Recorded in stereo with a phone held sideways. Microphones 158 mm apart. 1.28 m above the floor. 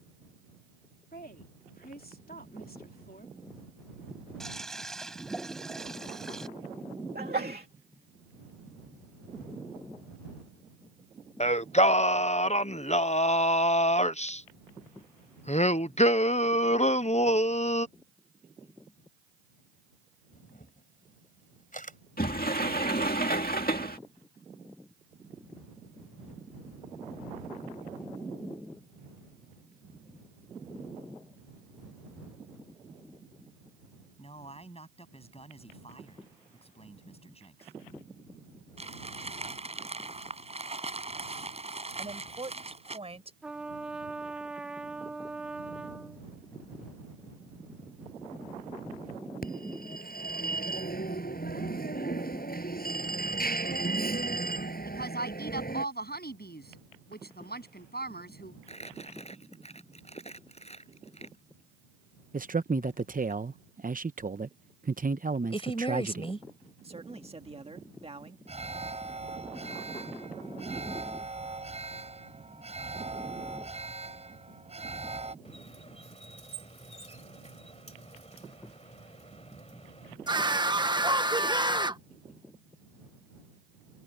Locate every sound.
1.1 s a woman speaking: 70° left (ahead or behind)
4.4 s a toilet flushing: 5° left (ahead or behind)
7.2 s a sneeze: 85° right
11.4 s singing: 45° left (ahead or behind)
20.3 s a camera shutter: 55° left (ahead or behind)
22.2 s a sliding door: 70° left (ahead or behind)
34.2 s a man speaking: 40° left (ahead or behind)
38.8 s crumpling: 40° right (ahead or behind)
42.0 s a woman speaking: 40° right (ahead or behind)
43.4 s a trumpet: 5° right (ahead or behind)
49.4 s a phone ringing: 70° left (ahead or behind)
54.9 s a woman speaking: 85° left
58.7 s crumpling: 40° left (ahead or behind)
62.3 s a man speaking: 60° right (ahead or behind)
65.5 s a woman speaking: 35° left (ahead or behind)
66.8 s a man speaking: 40° right (ahead or behind)
68.5 s an alarm: 40° right (ahead or behind)
75.5 s a squeak: 45° left (ahead or behind)
80.3 s a scream: 30° right (ahead or behind)